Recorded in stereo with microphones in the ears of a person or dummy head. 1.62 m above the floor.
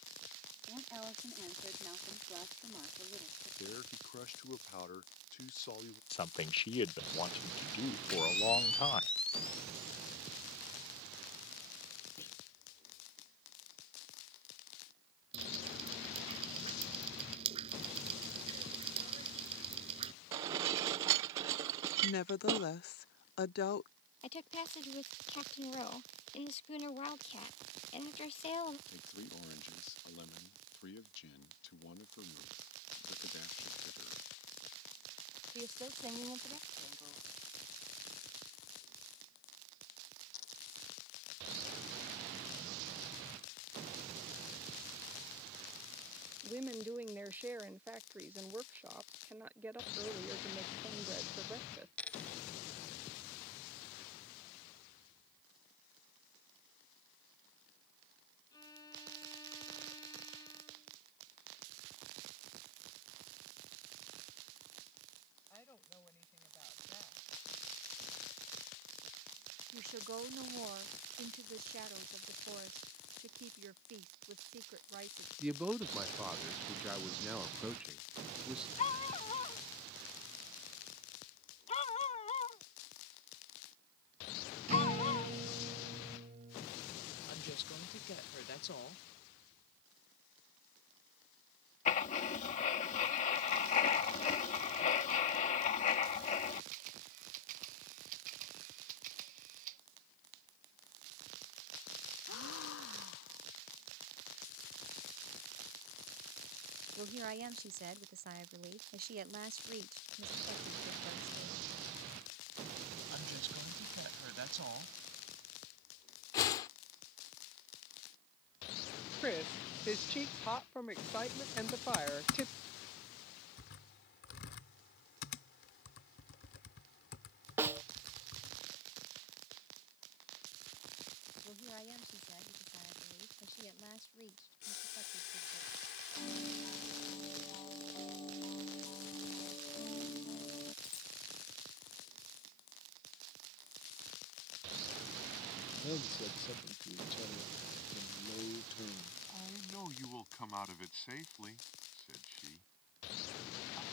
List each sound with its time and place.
0.7 s a woman speaking: 10° right (ahead or behind)
3.6 s a man speaking: 45° left (ahead or behind)
6.1 s a man speaking: 30° left (ahead or behind)
8.1 s a camera shutter: 5° left (ahead or behind)
12.2 s a clunk: 15° left (ahead or behind)
15.3 s dripping: 30° right (ahead or behind)
20.3 s dishes clattering: 10° right (ahead or behind)
22.0 s a woman speaking: 55° left (ahead or behind)
24.2 s a woman speaking: 35° left (ahead or behind)
28.9 s a man speaking: 65° left (ahead or behind)
35.5 s a woman speaking: 20° right (ahead or behind)
40.3 s a dropped coin: 80° left
46.4 s a woman speaking: 10° right (ahead or behind)
52.0 s a dropped coin: 10° left (ahead or behind)
58.5 s a violin: 20° left (ahead or behind)
65.5 s a woman speaking: 15° left (ahead or behind)
69.7 s a woman speaking: 50° right (ahead or behind)
75.4 s a man speaking: 5° right (ahead or behind)
78.8 s a dog barking: 40° left (ahead or behind)
84.7 s a guitar: 35° right (ahead or behind)
87.3 s a woman speaking: 55° left (ahead or behind)
91.8 s writing: 40° left (ahead or behind)
96.7 s a camera shutter: 45° right (ahead or behind)
102.3 s a gasp: 70° left (ahead or behind)
107.0 s a woman speaking: 50° right (ahead or behind)
113.1 s a woman speaking: 75° right (ahead or behind)
116.3 s a whoosh: 20° left (ahead or behind)
119.2 s a woman speaking: 5° left (ahead or behind)
121.6 s typing on a keyboard: 50° left (ahead or behind)
127.6 s a snare drum: 15° right (ahead or behind)
131.4 s a woman speaking: 20° left (ahead or behind)
134.6 s boiling: 55° left (ahead or behind)
136.2 s a piano: 25° left (ahead or behind)
140.8 s cutlery clinking: 30° left (ahead or behind)
145.7 s a man speaking: 30° left (ahead or behind)
149.3 s a man speaking: 5° left (ahead or behind)